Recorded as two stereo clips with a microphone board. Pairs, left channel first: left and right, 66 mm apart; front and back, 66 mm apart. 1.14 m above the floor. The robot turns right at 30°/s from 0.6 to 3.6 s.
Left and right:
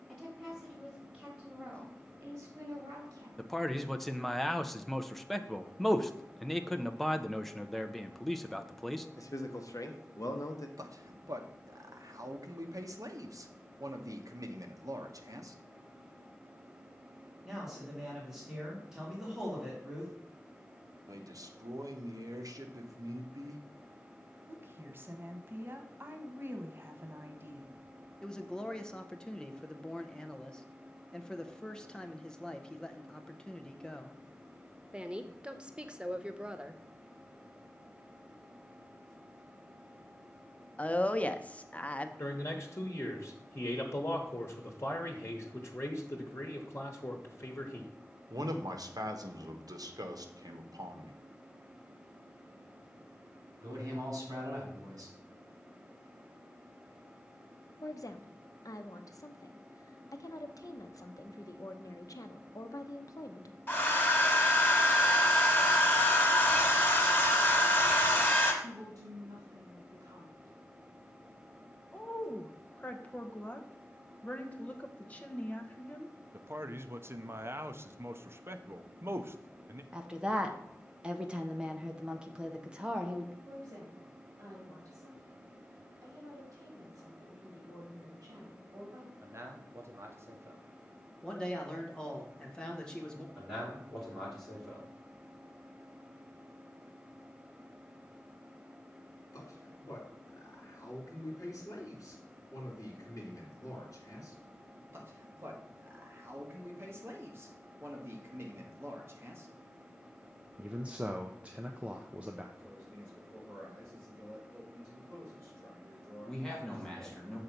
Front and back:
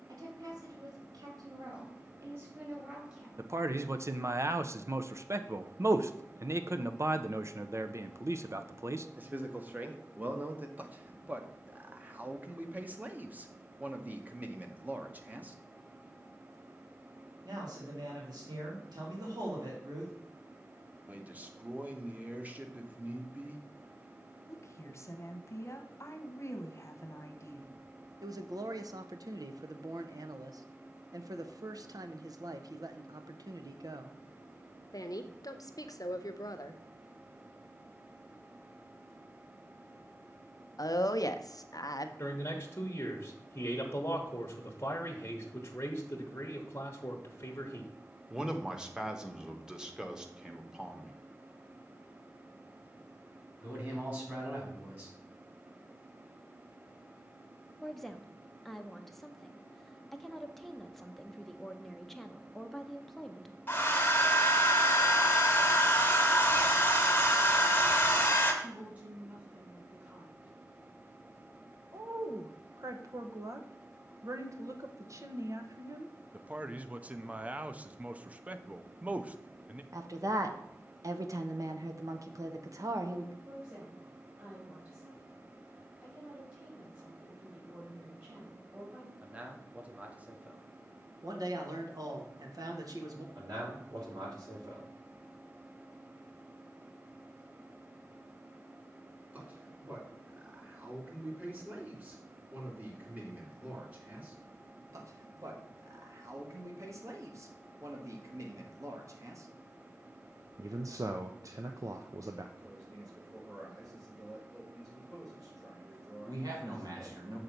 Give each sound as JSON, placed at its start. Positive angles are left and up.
{"t": 0.1, "sound": "a woman speaking", "azimuth_deg": 155, "distance_m": 1.9}
{"t": 3.4, "sound": "a man speaking", "azimuth_deg": 170, "distance_m": 0.5}
{"t": 9.2, "sound": "a man speaking", "azimuth_deg": 120, "distance_m": 0.9}
{"t": 10.8, "sound": "a man speaking", "azimuth_deg": -115, "distance_m": 0.9}
{"t": 17.4, "sound": "a man speaking", "azimuth_deg": -175, "distance_m": 1.7}
{"t": 21.1, "sound": "a man speaking", "azimuth_deg": -115, "distance_m": 1.0}
{"t": 24.5, "sound": "a woman speaking", "azimuth_deg": -40, "distance_m": 0.9}
{"t": 28.2, "sound": "a man speaking", "azimuth_deg": 165, "distance_m": 0.7}
{"t": 34.9, "sound": "a woman speaking", "azimuth_deg": -15, "distance_m": 0.7}
{"t": 40.8, "sound": "a woman speaking", "azimuth_deg": 20, "distance_m": 0.6}
{"t": 42.2, "sound": "a man speaking", "azimuth_deg": 45, "distance_m": 0.9}
{"t": 48.3, "sound": "a man speaking", "azimuth_deg": -100, "distance_m": 1.0}
{"t": 53.6, "sound": "a man speaking", "azimuth_deg": -120, "distance_m": 3.5}
{"t": 57.8, "sound": "a woman speaking", "azimuth_deg": 85, "distance_m": 0.7}
{"t": 63.7, "sound": "a hair dryer", "azimuth_deg": 40, "distance_m": 1.2}
{"t": 68.6, "sound": "a woman speaking", "azimuth_deg": -110, "distance_m": 2.5}
{"t": 71.9, "sound": "a woman speaking", "azimuth_deg": 155, "distance_m": 0.8}
{"t": 76.3, "sound": "a man speaking", "azimuth_deg": -120, "distance_m": 0.5}
{"t": 79.9, "sound": "a woman speaking", "azimuth_deg": -165, "distance_m": 0.9}
{"t": 83.5, "sound": "a woman speaking", "azimuth_deg": -125, "distance_m": 3.5}
{"t": 89.2, "sound": "a man speaking", "azimuth_deg": -120, "distance_m": 0.9}
{"t": 91.2, "sound": "a man speaking", "azimuth_deg": 165, "distance_m": 1.5}
{"t": 93.3, "sound": "a man speaking", "azimuth_deg": -175, "distance_m": 3.0}
{"t": 99.3, "sound": "a man speaking", "azimuth_deg": 120, "distance_m": 2.5}
{"t": 104.9, "sound": "a man speaking", "azimuth_deg": -140, "distance_m": 1.4}
{"t": 110.6, "sound": "a man speaking", "azimuth_deg": -160, "distance_m": 0.5}
{"t": 112.6, "sound": "a man speaking", "azimuth_deg": -145, "distance_m": 4.5}
{"t": 116.3, "sound": "a man speaking", "azimuth_deg": 170, "distance_m": 1.8}